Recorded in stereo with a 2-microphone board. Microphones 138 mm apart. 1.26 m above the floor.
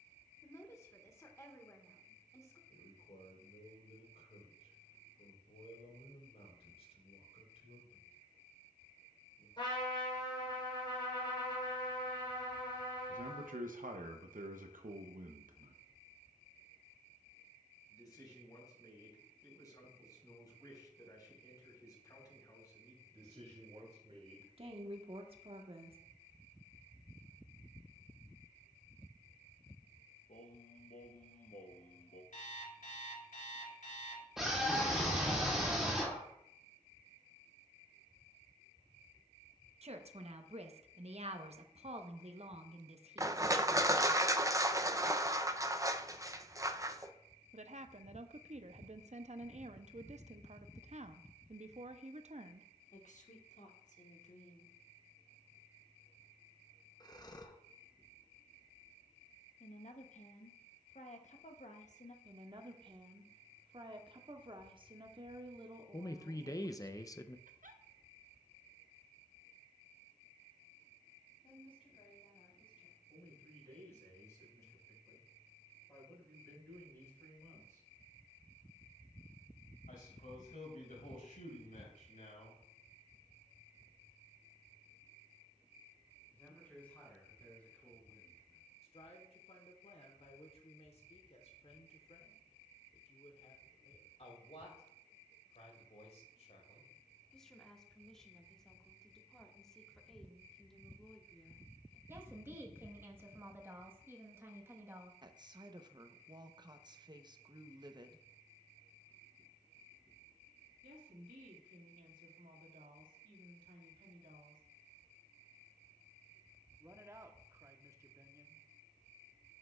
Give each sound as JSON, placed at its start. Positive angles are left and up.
{"t": 0.4, "sound": "a woman speaking", "side_deg": 20, "distance_m": 1.5}
{"t": 2.7, "sound": "a man speaking", "side_deg": 45, "distance_m": 3.5}
{"t": 9.6, "sound": "a trumpet", "side_deg": 35, "distance_m": 3.5}
{"t": 13.1, "sound": "a man speaking", "side_deg": -80, "distance_m": 0.7}
{"t": 17.9, "sound": "a man speaking", "side_deg": 25, "distance_m": 4.0}
{"t": 23.1, "sound": "a man speaking", "side_deg": -45, "distance_m": 2.5}
{"t": 24.6, "sound": "a woman speaking", "side_deg": -45, "distance_m": 1.2}
{"t": 30.3, "sound": "singing", "side_deg": 70, "distance_m": 1.1}
{"t": 32.3, "sound": "an alarm clock", "side_deg": 75, "distance_m": 3.0}
{"t": 34.4, "sound": "a scream", "side_deg": -5, "distance_m": 1.2}
{"t": 39.8, "sound": "a woman speaking", "side_deg": -50, "distance_m": 0.8}
{"t": 43.2, "sound": "crushing", "side_deg": -25, "distance_m": 0.5}
{"t": 47.5, "sound": "a woman speaking", "side_deg": -55, "distance_m": 0.6}
{"t": 52.9, "sound": "a woman speaking", "side_deg": 60, "distance_m": 1.3}
{"t": 57.0, "sound": "breathing", "side_deg": 30, "distance_m": 0.7}
{"t": 59.6, "sound": "a woman speaking", "side_deg": 60, "distance_m": 0.9}
{"t": 62.2, "sound": "a woman speaking", "side_deg": -35, "distance_m": 0.8}
{"t": 65.9, "sound": "a man speaking", "side_deg": 25, "distance_m": 0.6}
{"t": 67.5, "sound": "a giggle", "side_deg": -75, "distance_m": 0.6}
{"t": 71.4, "sound": "a woman speaking", "side_deg": 40, "distance_m": 3.5}
{"t": 73.1, "sound": "a man speaking", "side_deg": 20, "distance_m": 5.0}
{"t": 79.9, "sound": "a man speaking", "side_deg": 80, "distance_m": 3.0}
{"t": 86.3, "sound": "a man speaking", "side_deg": 10, "distance_m": 3.0}
{"t": 88.8, "sound": "a man speaking", "side_deg": 45, "distance_m": 1.1}
{"t": 94.2, "sound": "a man speaking", "side_deg": 50, "distance_m": 2.0}
{"t": 97.3, "sound": "a woman speaking", "side_deg": 5, "distance_m": 1.1}
{"t": 102.1, "sound": "a woman speaking", "side_deg": -15, "distance_m": 1.3}
{"t": 105.2, "sound": "a woman speaking", "side_deg": -30, "distance_m": 0.8}
{"t": 110.8, "sound": "a woman speaking", "side_deg": -85, "distance_m": 2.0}
{"t": 116.8, "sound": "a man speaking", "side_deg": -20, "distance_m": 1.0}